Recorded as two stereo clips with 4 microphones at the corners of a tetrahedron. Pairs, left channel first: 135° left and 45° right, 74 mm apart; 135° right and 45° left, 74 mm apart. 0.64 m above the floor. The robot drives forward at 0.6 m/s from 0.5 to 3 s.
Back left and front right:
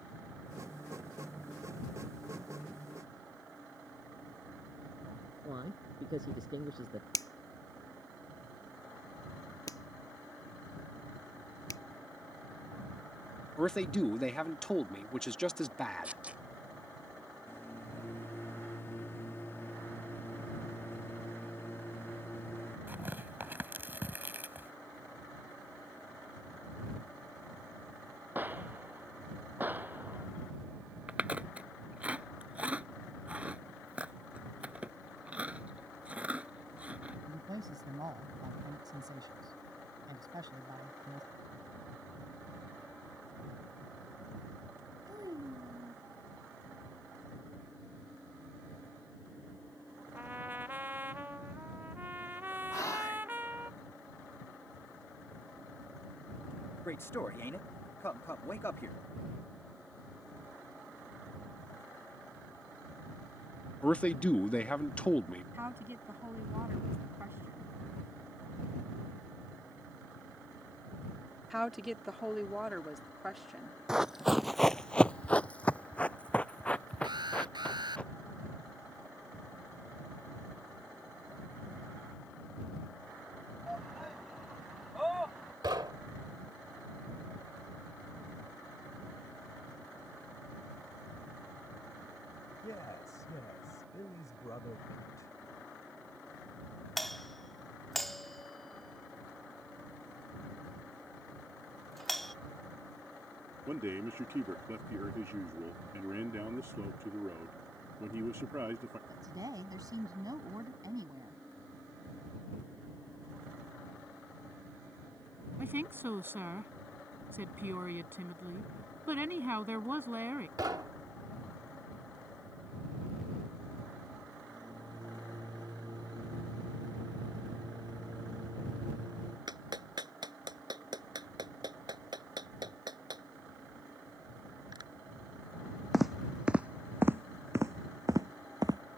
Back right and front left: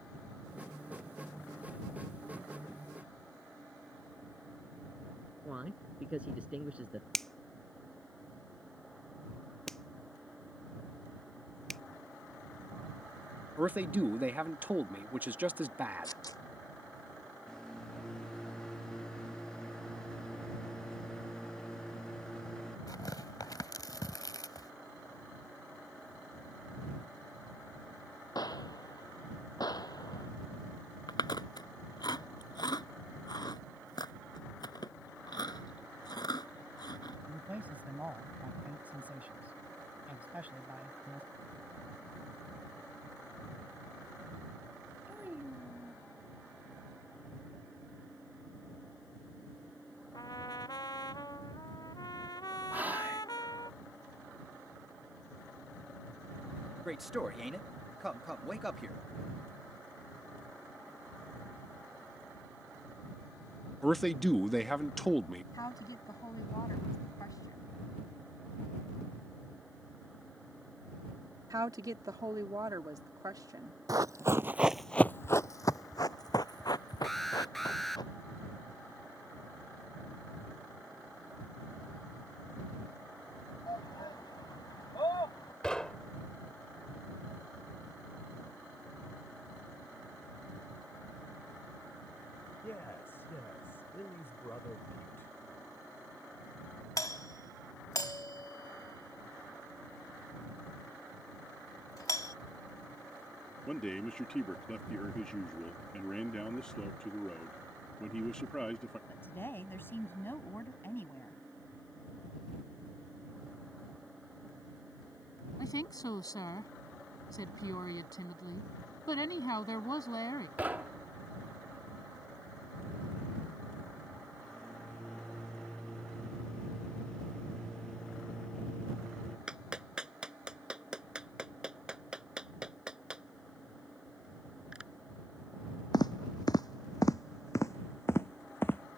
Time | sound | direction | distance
5.5 | a man speaking | 25° right | ?
7.1 | a finger snap | 140° left | ?
13.6 | a man speaking | 65° left | ?
16.0 | tearing paper | 115° right | ?
17.5 | a microwave | 150° left | ?
22.9 | tearing paper | 105° right | ?
28.4 | a gunshot | 110° right | ?
31.1 | chewing | 115° right | ?
37.3 | a man speaking | 25° right | ?
45.1 | a child speaking | 20° right | ?
50.1 | a trumpet | 110° right | ?
52.7 | whispering | 105° left | ?
56.9 | a man speaking | 130° left | ?
63.8 | a man speaking | 140° left | ?
65.5 | a woman speaking | 100° right | ?
71.5 | a woman speaking | 40° left | ?
73.9 | running footsteps | 35° left | ?
77.0 | an alarm | 50° right | ?
83.7 | a shout | 130° right | ?
85.6 | knocking | 55° right | ?
92.6 | a man speaking | 170° left | ?
97.0 | a doorbell | 140° right | ?
103.7 | a man speaking | 60° right | ?
109.1 | a woman speaking | 75° right | ?
115.6 | a woman speaking | 105° right | ?
120.6 | knocking | 20° right | ?
124.4 | a microwave | 55° right | ?
129.5 | a clap | 35° right | ?
135.9 | footsteps | 135° right | ?